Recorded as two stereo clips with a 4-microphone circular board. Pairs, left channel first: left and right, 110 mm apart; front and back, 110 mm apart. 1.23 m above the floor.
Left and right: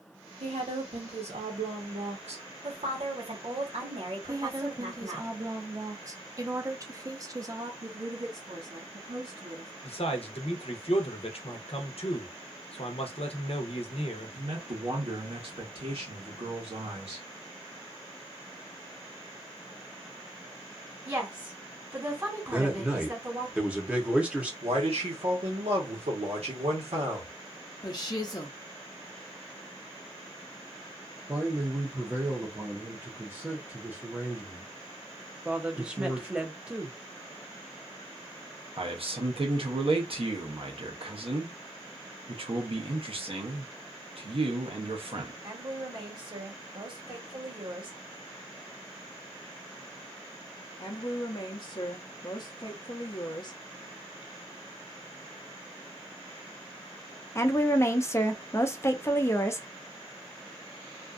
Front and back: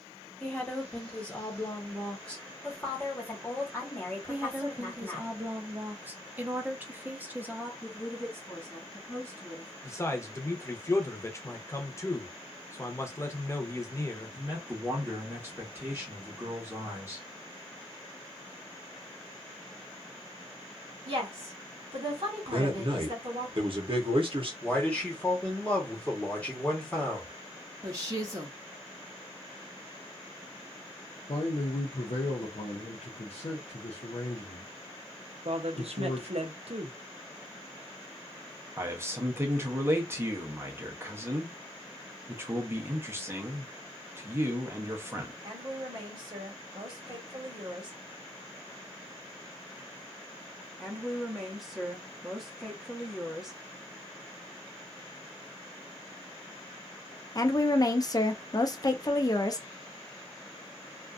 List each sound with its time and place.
0.4 s a woman speaking: 80° right, 1.2 m
2.6 s a woman speaking: 70° right, 1.4 m
4.3 s a woman speaking: 120° right, 0.6 m
7.8 s a woman speaking: 75° right, 1.6 m
9.8 s a man speaking: 65° left, 0.7 m
14.3 s a man speaking: 110° right, 1.0 m
21.1 s a woman speaking: 145° right, 1.5 m
22.5 s a man speaking: 165° right, 0.9 m
24.6 s a man speaking: 75° right, 1.2 m
27.8 s a woman speaking: 125° left, 0.7 m
31.3 s a man speaking: 15° right, 0.7 m
35.5 s a woman speaking: 170° right, 0.6 m
38.8 s a man speaking: 115° right, 0.8 m
45.4 s a woman speaking: 135° right, 1.2 m
50.8 s a woman speaking: 95° left, 0.7 m
57.4 s a woman speaking: 35° left, 0.5 m